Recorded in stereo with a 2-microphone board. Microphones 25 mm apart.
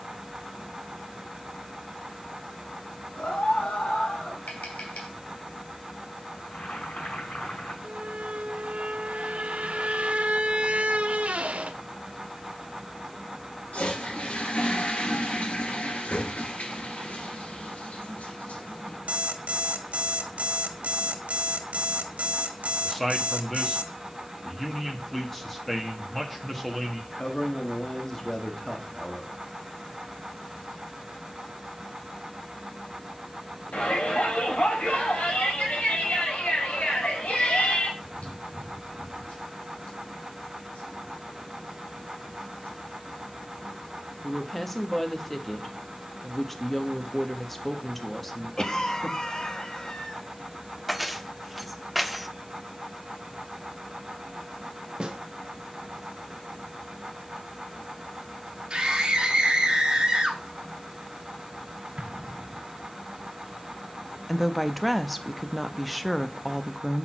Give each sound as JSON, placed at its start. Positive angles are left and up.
{"t": 3.2, "sound": "a scream", "side_deg": 75, "distance_m": 3.5}
{"t": 4.5, "sound": "tapping", "side_deg": 80, "distance_m": 3.0}
{"t": 6.4, "sound": "boiling", "side_deg": 70, "distance_m": 5.5}
{"t": 7.8, "sound": "a squeak", "side_deg": -55, "distance_m": 0.5}
{"t": 13.7, "sound": "a toilet flushing", "side_deg": 60, "distance_m": 2.5}
{"t": 19.1, "sound": "an alarm clock", "side_deg": -65, "distance_m": 1.0}
{"t": 22.8, "sound": "a man speaking", "side_deg": 5, "distance_m": 1.3}
{"t": 27.1, "sound": "a man speaking", "side_deg": 25, "distance_m": 1.5}
{"t": 33.7, "sound": "a shout", "side_deg": 75, "distance_m": 4.0}
{"t": 38.0, "sound": "chewing", "side_deg": 65, "distance_m": 4.0}
{"t": 44.2, "sound": "a woman speaking", "side_deg": 10, "distance_m": 1.0}
{"t": 48.6, "sound": "a cough", "side_deg": 30, "distance_m": 1.2}
{"t": 50.9, "sound": "keys jangling", "side_deg": 0, "distance_m": 0.6}
{"t": 55.0, "sound": "a snare drum", "side_deg": -30, "distance_m": 1.1}
{"t": 58.7, "sound": "a scream", "side_deg": -40, "distance_m": 1.0}
{"t": 62.0, "sound": "an explosion", "side_deg": -35, "distance_m": 1.6}
{"t": 64.3, "sound": "a woman speaking", "side_deg": 5, "distance_m": 0.6}